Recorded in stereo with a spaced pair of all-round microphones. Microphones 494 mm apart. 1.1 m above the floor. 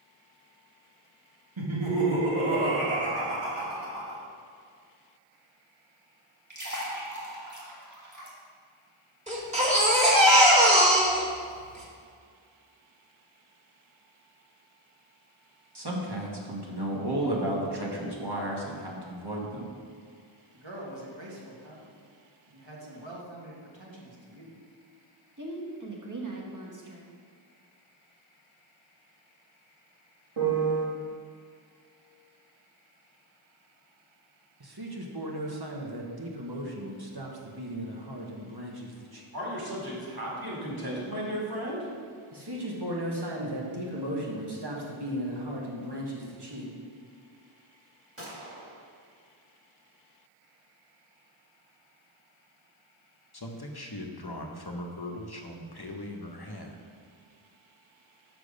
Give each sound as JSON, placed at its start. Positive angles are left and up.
{"t": 1.6, "sound": "laughter", "side_deg": -65, "distance_m": 1.4}
{"t": 6.5, "sound": "a splash", "side_deg": -35, "distance_m": 1.6}
{"t": 9.3, "sound": "a baby crying", "side_deg": -15, "distance_m": 1.4}
{"t": 15.8, "sound": "a man speaking", "side_deg": -50, "distance_m": 1.5}
{"t": 20.5, "sound": "a man speaking", "side_deg": -60, "distance_m": 1.7}
{"t": 25.4, "sound": "a woman speaking", "side_deg": -40, "distance_m": 1.4}
{"t": 30.4, "sound": "a piano", "side_deg": -75, "distance_m": 2.0}
{"t": 34.6, "sound": "a man speaking", "side_deg": -50, "distance_m": 1.2}
{"t": 39.3, "sound": "a man speaking", "side_deg": -45, "distance_m": 2.5}
{"t": 42.3, "sound": "a man speaking", "side_deg": -50, "distance_m": 1.4}
{"t": 48.2, "sound": "a gunshot", "side_deg": -25, "distance_m": 1.8}
{"t": 53.3, "sound": "a man speaking", "side_deg": 50, "distance_m": 0.9}